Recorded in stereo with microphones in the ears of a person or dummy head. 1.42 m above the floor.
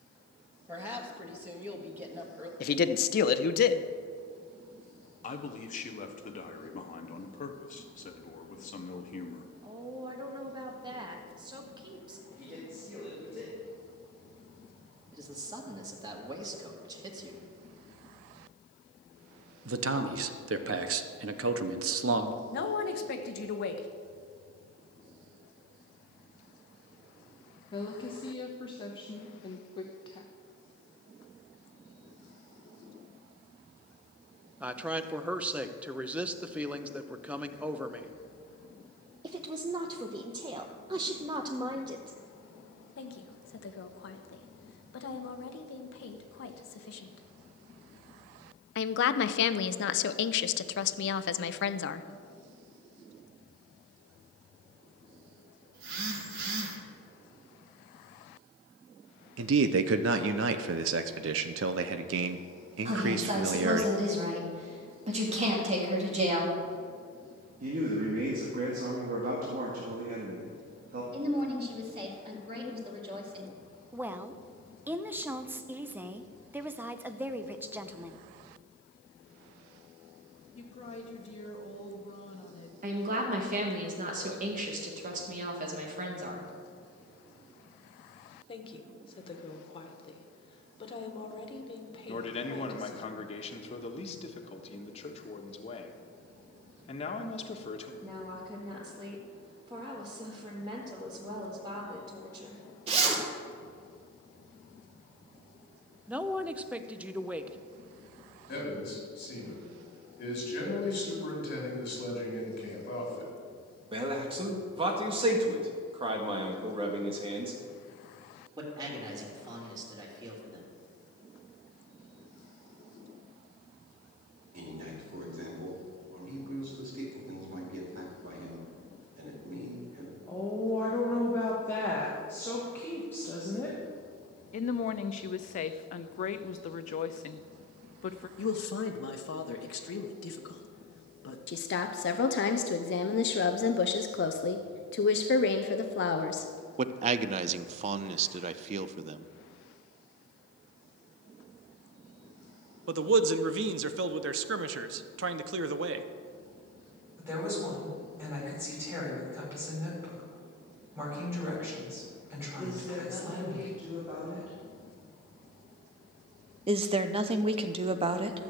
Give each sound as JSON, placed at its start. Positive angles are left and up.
{"t": 0.7, "sound": "a woman speaking", "side_deg": -10, "distance_m": 1.6}
{"t": 2.6, "sound": "a man speaking", "side_deg": 55, "distance_m": 0.7}
{"t": 5.2, "sound": "a man speaking", "side_deg": 40, "distance_m": 1.1}
{"t": 9.6, "sound": "a woman speaking", "side_deg": -30, "distance_m": 1.5}
{"t": 12.3, "sound": "a man speaking", "side_deg": -10, "distance_m": 3.0}
{"t": 15.1, "sound": "a man speaking", "side_deg": -20, "distance_m": 1.9}
{"t": 19.6, "sound": "a man speaking", "side_deg": -70, "distance_m": 0.9}
{"t": 22.5, "sound": "a man speaking", "side_deg": 60, "distance_m": 1.3}
{"t": 27.7, "sound": "a woman speaking", "side_deg": 25, "distance_m": 1.0}
{"t": 34.6, "sound": "a man speaking", "side_deg": -5, "distance_m": 0.7}
{"t": 39.2, "sound": "a woman speaking", "side_deg": -25, "distance_m": 0.7}
{"t": 43.0, "sound": "a woman speaking", "side_deg": 70, "distance_m": 1.2}
{"t": 48.8, "sound": "a woman speaking", "side_deg": 70, "distance_m": 0.7}
{"t": 55.7, "sound": "a phone buzzing", "side_deg": -65, "distance_m": 2.0}
{"t": 59.4, "sound": "a man speaking", "side_deg": -70, "distance_m": 0.6}
{"t": 62.9, "sound": "a woman speaking", "side_deg": -40, "distance_m": 2.5}
{"t": 67.6, "sound": "a man speaking", "side_deg": -50, "distance_m": 1.8}
{"t": 71.1, "sound": "a woman speaking", "side_deg": -30, "distance_m": 2.5}
{"t": 73.9, "sound": "a woman speaking", "side_deg": -15, "distance_m": 0.6}
{"t": 80.5, "sound": "a woman speaking", "side_deg": 30, "distance_m": 2.0}
{"t": 82.8, "sound": "a woman speaking", "side_deg": -45, "distance_m": 1.9}
{"t": 88.5, "sound": "a woman speaking", "side_deg": 35, "distance_m": 1.5}
{"t": 92.1, "sound": "a man speaking", "side_deg": 35, "distance_m": 1.3}
{"t": 98.0, "sound": "a woman speaking", "side_deg": -20, "distance_m": 2.0}
{"t": 102.9, "sound": "a zipper", "side_deg": -30, "distance_m": 2.0}
{"t": 106.1, "sound": "a man speaking", "side_deg": -5, "distance_m": 0.6}
{"t": 108.5, "sound": "a man speaking", "side_deg": 50, "distance_m": 4.5}
{"t": 113.9, "sound": "a man speaking", "side_deg": -35, "distance_m": 1.8}
{"t": 118.6, "sound": "a man speaking", "side_deg": -20, "distance_m": 3.0}
{"t": 124.5, "sound": "a man speaking", "side_deg": -50, "distance_m": 4.0}
{"t": 130.3, "sound": "a woman speaking", "side_deg": 10, "distance_m": 1.5}
{"t": 134.5, "sound": "a woman speaking", "side_deg": 45, "distance_m": 0.6}
{"t": 138.4, "sound": "a man speaking", "side_deg": 80, "distance_m": 1.1}
{"t": 141.5, "sound": "a woman speaking", "side_deg": 55, "distance_m": 0.7}
{"t": 146.8, "sound": "a man speaking", "side_deg": -40, "distance_m": 0.5}
{"t": 152.9, "sound": "a man speaking", "side_deg": -70, "distance_m": 0.7}
{"t": 157.2, "sound": "a woman speaking", "side_deg": -15, "distance_m": 5.5}
{"t": 162.6, "sound": "a woman speaking", "side_deg": -15, "distance_m": 4.0}
{"t": 166.7, "sound": "a woman speaking", "side_deg": -30, "distance_m": 0.7}